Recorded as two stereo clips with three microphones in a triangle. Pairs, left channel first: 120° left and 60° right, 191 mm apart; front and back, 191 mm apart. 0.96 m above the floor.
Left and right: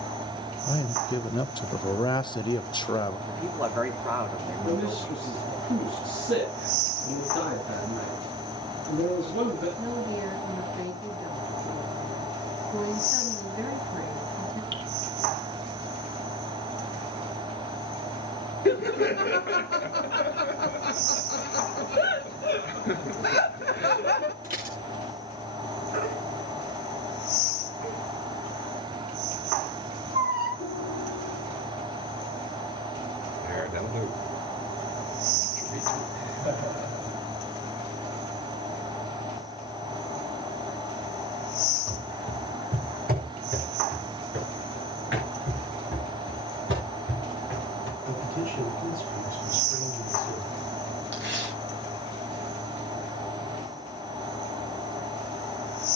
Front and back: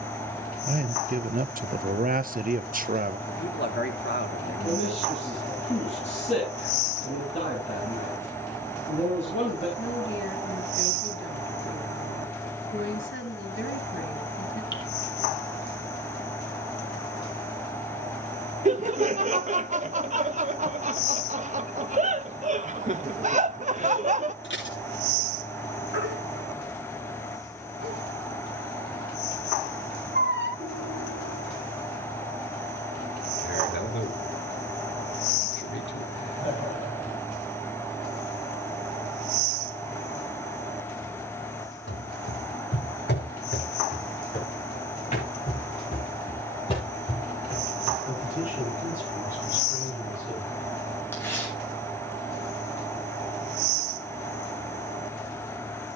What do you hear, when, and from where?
0.6 s a man speaking: 175° left, 0.7 m
3.3 s a man speaking: 15° left, 2.5 m
4.6 s a man speaking: 55° right, 8 m
9.8 s a woman speaking: 10° left, 4 m
14.7 s dripping: 65° right, 2.5 m
18.6 s laughter: 135° left, 0.8 m
24.4 s dishes clattering: 15° right, 6.5 m
25.9 s a baby crying: 20° right, 6.5 m
30.6 s a ringtone: 50° right, 5 m
33.4 s a man speaking: 25° right, 3 m
36.1 s laughter: 55° right, 8.5 m
41.9 s running footsteps: 5° left, 3 m; by 47.9 s 65° right, 8.5 m
48.0 s a man speaking: 100° right, 9 m
51.1 s tearing paper: 80° right, 7 m